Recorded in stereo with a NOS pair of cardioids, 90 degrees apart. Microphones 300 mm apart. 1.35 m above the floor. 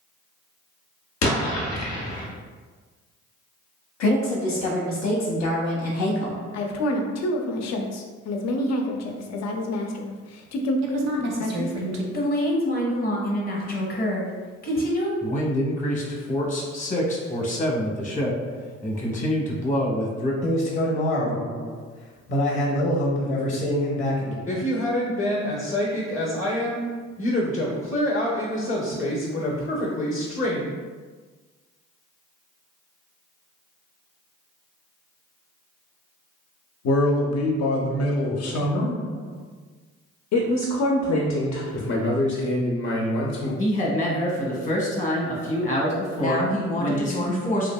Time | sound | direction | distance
1.2 | an explosion | 70° left | 0.7 m
4.0 | a woman speaking | 70° left | 0.7 m
6.5 | a woman speaking | 65° left | 0.5 m
10.8 | a woman speaking | 65° right | 0.6 m
12.1 | a woman speaking | 35° left | 0.8 m
15.2 | a man speaking | 25° left | 0.8 m
20.4 | a man speaking | 30° left | 0.8 m
24.5 | a woman speaking | 25° left | 0.6 m
36.9 | a man speaking | 65° left | 0.6 m
40.3 | a woman speaking | 70° left | 0.6 m
41.7 | a man speaking | 40° left | 0.6 m
43.6 | a man speaking | 25° left | 0.9 m
46.2 | a woman speaking | 30° left | 0.9 m